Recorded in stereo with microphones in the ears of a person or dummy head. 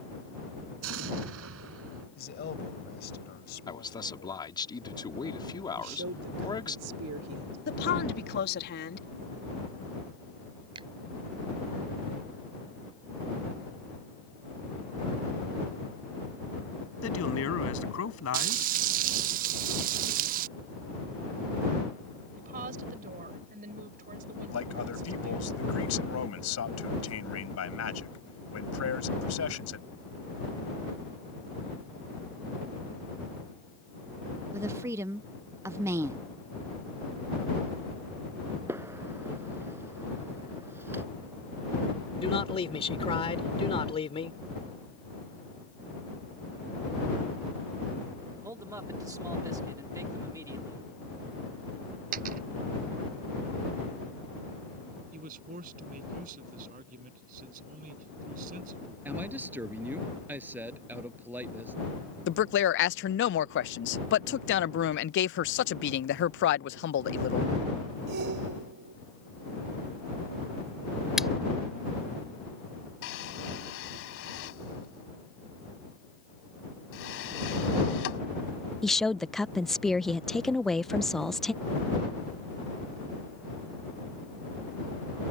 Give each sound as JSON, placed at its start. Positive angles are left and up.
{"t": 0.8, "sound": "an explosion", "side_deg": -80}
{"t": 2.2, "sound": "a man speaking", "side_deg": 50}
{"t": 3.7, "sound": "a man speaking", "side_deg": 25}
{"t": 5.8, "sound": "a woman speaking", "side_deg": -80}
{"t": 7.7, "sound": "a woman speaking", "side_deg": 60}
{"t": 10.8, "sound": "a finger snap", "side_deg": -30}
{"t": 17.0, "sound": "a man speaking", "side_deg": 75}
{"t": 18.3, "sound": "frying", "side_deg": -45}
{"t": 22.3, "sound": "a woman speaking", "side_deg": -50}
{"t": 24.5, "sound": "a man speaking", "side_deg": 80}
{"t": 34.5, "sound": "a woman speaking", "side_deg": -15}
{"t": 38.7, "sound": "a gunshot", "side_deg": -15}
{"t": 42.2, "sound": "a man speaking", "side_deg": 30}
{"t": 48.4, "sound": "a man speaking", "side_deg": -15}
{"t": 52.1, "sound": "a dropped coin", "side_deg": -50}
{"t": 55.1, "sound": "a man speaking", "side_deg": -50}
{"t": 59.0, "sound": "a man speaking", "side_deg": -10}
{"t": 62.3, "sound": "a man speaking", "side_deg": 60}
{"t": 68.1, "sound": "a shout", "side_deg": -65}
{"t": 71.2, "sound": "scissors", "side_deg": 0}
{"t": 73.0, "sound": "a drawer", "side_deg": 75}
{"t": 78.8, "sound": "a woman speaking", "side_deg": 5}